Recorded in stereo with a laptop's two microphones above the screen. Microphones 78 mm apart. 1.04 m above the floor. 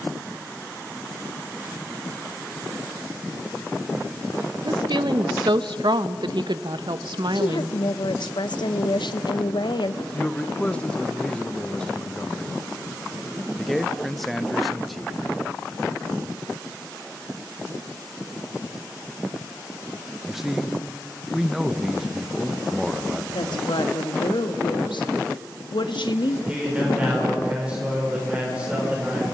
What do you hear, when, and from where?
4.7 s a woman speaking: 75° right (ahead or behind), 0.8 m
7.3 s a woman speaking: 70° left (ahead or behind), 0.6 m
10.1 s a man speaking: 15° left (ahead or behind), 0.8 m
13.6 s a man speaking: centre (ahead or behind), 0.8 m
20.3 s a man speaking: 5° right (ahead or behind), 1.0 m
23.3 s a woman speaking: 80° left, 1.4 m
26.5 s a man speaking: 15° right (ahead or behind), 4.5 m